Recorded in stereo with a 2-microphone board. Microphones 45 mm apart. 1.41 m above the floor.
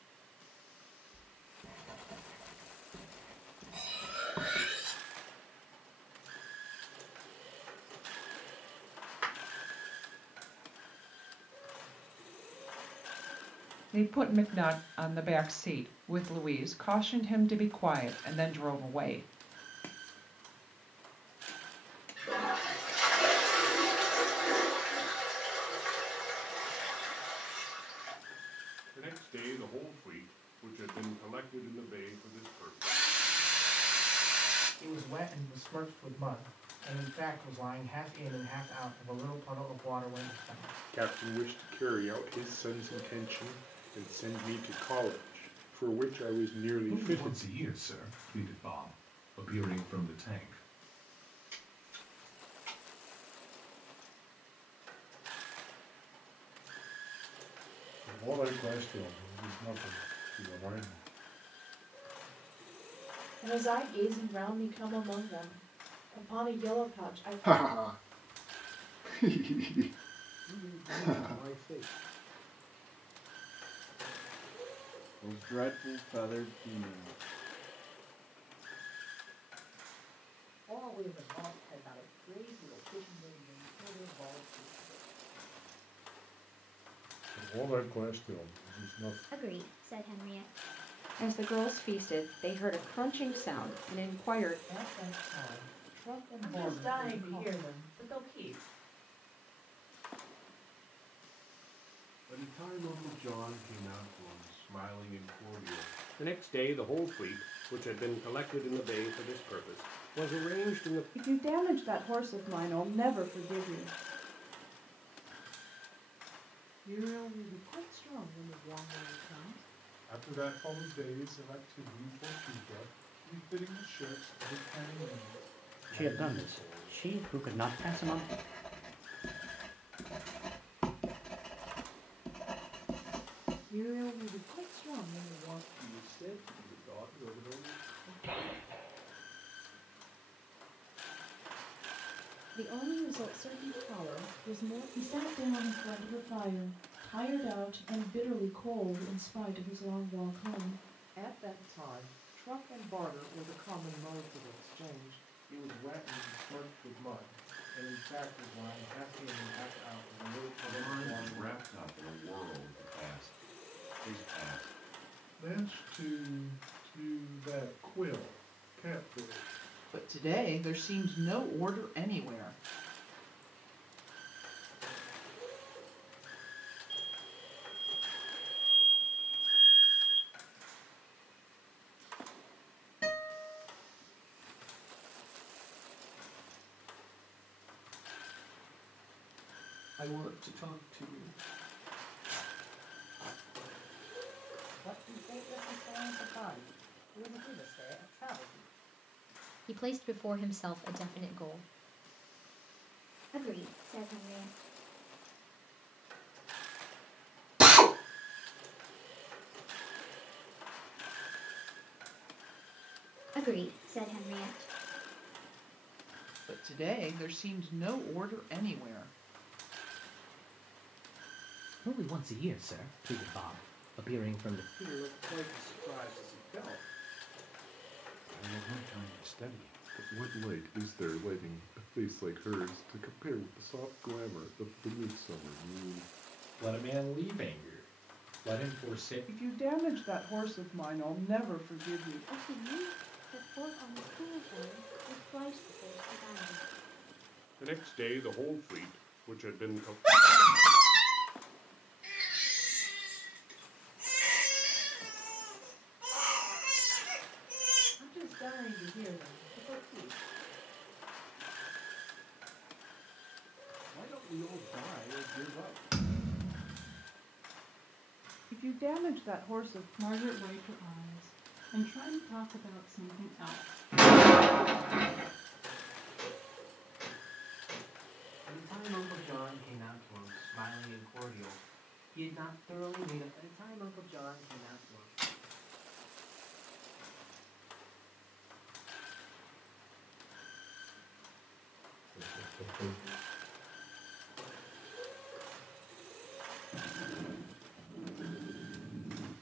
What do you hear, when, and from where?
1.1 s writing: 35° right (ahead or behind), 0.9 m
3.7 s cutlery clinking: 25° right (ahead or behind), 2 m
9.2 s a clap: 45° right (ahead or behind), 3 m
13.9 s a woman speaking: 10° right (ahead or behind), 0.9 m
19.8 s chopping: 55° left (ahead or behind), 0.5 m
22.2 s a toilet flushing: 15° right (ahead or behind), 2.5 m
28.9 s a man speaking: 60° right (ahead or behind), 1.7 m
32.8 s a drill: 30° right (ahead or behind), 1.1 m
34.8 s a man speaking: 30° right (ahead or behind), 3 m
40.9 s a man speaking: 65° right (ahead or behind), 0.9 m
46.9 s a man speaking: 25° right (ahead or behind), 2.0 m
51.5 s a splash: 70° right (ahead or behind), 1.5 m
58.1 s a man speaking: 70° right (ahead or behind), 1.8 m
63.4 s a woman speaking: 20° right (ahead or behind), 2.5 m
67.4 s laughter: 10° right (ahead or behind), 0.6 m
70.5 s a man speaking: 5° right (ahead or behind), 0.6 m
75.2 s a man speaking: 40° left (ahead or behind), 0.5 m
80.7 s a man speaking: 20° right (ahead or behind), 1.7 m
87.4 s a man speaking: 70° left (ahead or behind), 0.7 m
89.3 s a woman speaking: 40° right (ahead or behind), 1.0 m
91.2 s a woman speaking: 45° left (ahead or behind), 0.7 m
94.7 s a woman speaking: 75° right (ahead or behind), 1.9 m
96.4 s a woman speaking: 45° right (ahead or behind), 3.5 m
102.3 s a man speaking: 75° right (ahead or behind), 1.6 m
106.2 s a man speaking: 75° left (ahead or behind), 0.5 m
111.2 s a woman speaking: 80° right, 1.0 m
116.8 s a woman speaking: 80° right, 1.0 m
120.1 s a man speaking: 5° right (ahead or behind), 1.9 m
125.9 s a man speaking: 65° right (ahead or behind), 0.8 m
127.2 s writing: 20° left (ahead or behind), 0.8 m
133.7 s a woman speaking: 65° right (ahead or behind), 1.8 m
135.7 s a man speaking: 80° right, 1.5 m
138.2 s a gunshot: 85° right, 2.5 m
142.6 s a woman speaking: 30° right (ahead or behind), 0.9 m
144.9 s a woman speaking: 55° right (ahead or behind), 3 m
151.2 s a woman speaking: 65° right (ahead or behind), 1.0 m
155.5 s a man speaking: 70° right (ahead or behind), 1.8 m
160.7 s a man speaking: 5° right (ahead or behind), 1.5 m
165.4 s a man speaking: 40° right (ahead or behind), 1.9 m
169.9 s a woman speaking: 65° right (ahead or behind), 1.1 m
176.9 s an explosion: 20° left (ahead or behind), 0.7 m
183.0 s a guitar: 35° left (ahead or behind), 1.4 m
190.0 s a woman speaking: 65° right (ahead or behind), 1.7 m
192.3 s tearing paper: 45° right (ahead or behind), 3.5 m
194.8 s a man speaking: 55° left (ahead or behind), 0.9 m
199.7 s a woman speaking: 5° right (ahead or behind), 0.8 m
203.3 s a woman speaking: 35° right (ahead or behind), 2.5 m
207.6 s a drill: 25° right (ahead or behind), 1.0 m
213.3 s a woman speaking: 20° right (ahead or behind), 1.9 m
216.5 s a woman speaking: 30° right (ahead or behind), 0.8 m
221.8 s a man speaking: 25° right (ahead or behind), 0.5 m
224.8 s a man speaking: 25° left (ahead or behind), 1.0 m
228.3 s a man speaking: 25° right (ahead or behind), 0.6 m
230.0 s a man speaking: 45° right (ahead or behind), 0.8 m
236.6 s a man speaking: 5° right (ahead or behind), 1.7 m
239.3 s a woman speaking: 5° left (ahead or behind), 1.1 m
242.3 s a woman speaking: 25° left (ahead or behind), 0.7 m
247.6 s a man speaking: centre (ahead or behind), 0.7 m
250.0 s a scream: 20° right (ahead or behind), 0.9 m
252.0 s a baby crying: 30° right (ahead or behind), 3 m
258.0 s a woman speaking: 35° right (ahead or behind), 3 m
263.9 s a man speaking: 40° left (ahead or behind), 1.1 m
265.9 s a thud: 10° right (ahead or behind), 1.5 m
268.5 s a woman speaking: 60° right (ahead or behind), 0.7 m
270.0 s a woman speaking: 30° right (ahead or behind), 1.3 m
273.9 s a door slam: 30° right (ahead or behind), 1.7 m
276.2 s a gunshot: centre (ahead or behind), 2.5 m
278.4 s a man speaking: 60° right (ahead or behind), 3 m
283.4 s a man speaking: 85° right, 1.4 m
285.2 s a camera shutter: 5° left (ahead or behind), 2.5 m
292.1 s laughter: 30° right (ahead or behind), 1.5 m
296.7 s a sliding door: 45° right (ahead or behind), 2 m